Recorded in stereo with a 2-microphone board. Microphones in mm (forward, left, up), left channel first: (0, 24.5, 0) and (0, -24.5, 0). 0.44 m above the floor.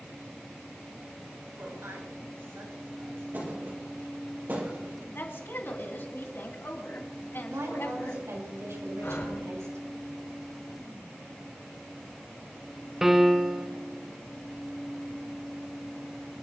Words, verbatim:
That scandal is, we think, over. And Why now is forever. it fighting between rich and organized?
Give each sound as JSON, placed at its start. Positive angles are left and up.
{"t": 1.6, "sound": "a woman speaking", "side_deg": -55, "distance_m": 7.5}
{"t": 3.3, "sound": "a thud", "side_deg": -40, "distance_m": 4.0}
{"t": 5.1, "sound": "a woman speaking", "side_deg": 50, "distance_m": 3.0}
{"t": 7.5, "sound": "a woman speaking", "side_deg": -70, "distance_m": 5.5}
{"t": 9.0, "sound": "breathing", "side_deg": 60, "distance_m": 4.5}
{"t": 13.0, "sound": "a piano", "side_deg": -5, "distance_m": 0.9}